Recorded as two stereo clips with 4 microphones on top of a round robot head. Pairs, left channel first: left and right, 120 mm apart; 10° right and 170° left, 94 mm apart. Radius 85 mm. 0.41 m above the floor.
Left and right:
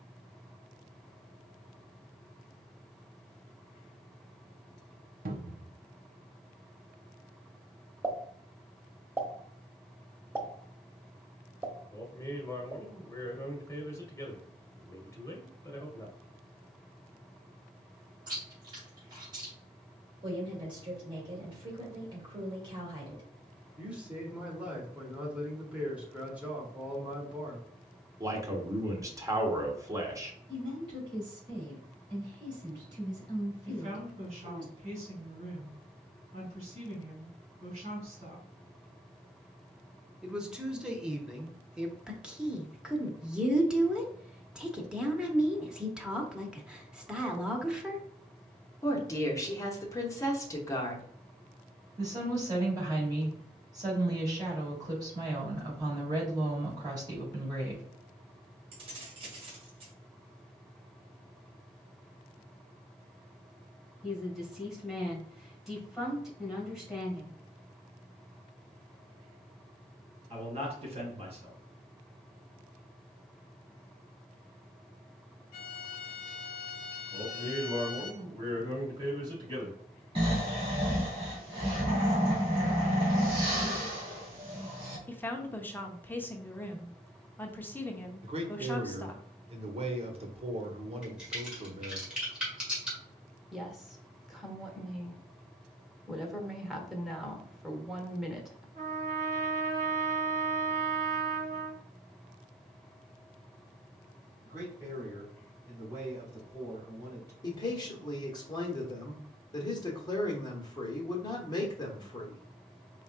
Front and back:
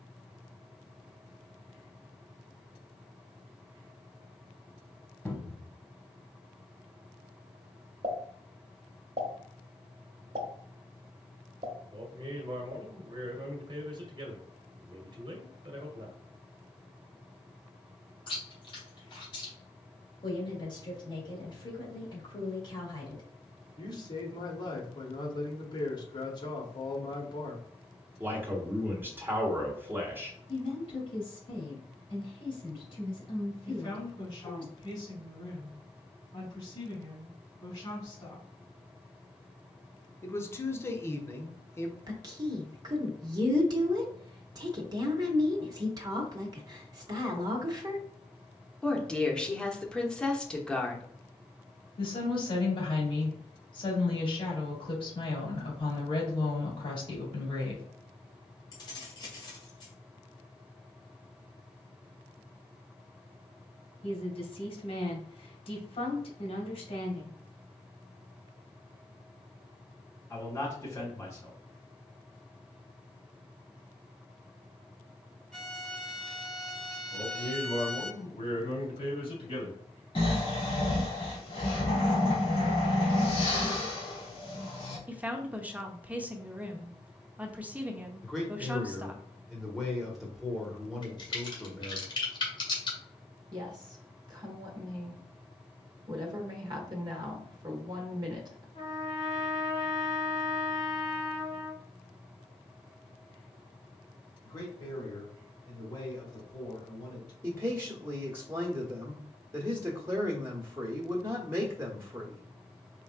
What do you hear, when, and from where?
5.2 s a cupboard door: 85° right, 0.8 m
8.0 s a pop: 165° right, 1.0 m
11.9 s a man speaking: 150° left, 1.1 m
18.3 s chewing: 35° right, 2.5 m
20.2 s a woman speaking: 45° right, 2.5 m
23.8 s a man speaking: 15° right, 1.3 m
28.2 s a man speaking: 135° right, 1.2 m
30.5 s a woman speaking: 40° right, 2.5 m
33.6 s a woman speaking: 55° right, 2.5 m
40.2 s a man speaking: 15° right, 0.8 m
42.1 s a woman speaking: 170° right, 1.0 m
48.8 s a woman speaking: 60° left, 1.1 m
52.0 s a woman speaking: 30° right, 2 m
58.7 s keys jangling: 50° right, 1.5 m
64.0 s a woman speaking: 5° right, 1.8 m
70.3 s a man speaking: 65° right, 2.5 m
75.5 s a violin: 75° left, 0.9 m
77.1 s a man speaking: 35° right, 2 m
80.2 s snoring: 35° right, 2.5 m
85.1 s a woman speaking: 130° left, 0.8 m
88.2 s a man speaking: 100° right, 1.1 m
91.0 s a crack: 10° right, 1.8 m
93.5 s a woman speaking: straight behind, 1.2 m
98.8 s a trumpet: 50° right, 2.5 m
104.4 s a man speaking: 30° right, 2.0 m
107.4 s a man speaking: 120° left, 1.2 m